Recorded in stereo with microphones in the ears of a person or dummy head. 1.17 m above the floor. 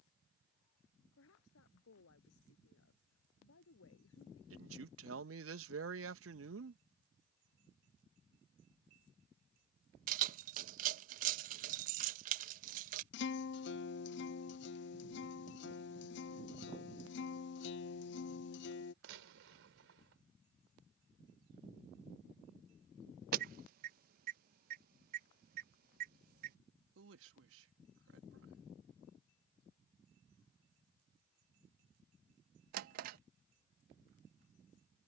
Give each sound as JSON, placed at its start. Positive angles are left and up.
{"t": 1.2, "sound": "a woman speaking", "side_deg": 85}
{"t": 4.5, "sound": "a man speaking", "side_deg": -70}
{"t": 10.1, "sound": "keys jangling", "side_deg": -50}
{"t": 13.1, "sound": "a guitar", "side_deg": 60}
{"t": 19.0, "sound": "a gunshot", "side_deg": -75}
{"t": 23.3, "sound": "an alarm", "side_deg": -50}
{"t": 26.9, "sound": "a woman speaking", "side_deg": -75}
{"t": 32.7, "sound": "a drawer", "side_deg": -55}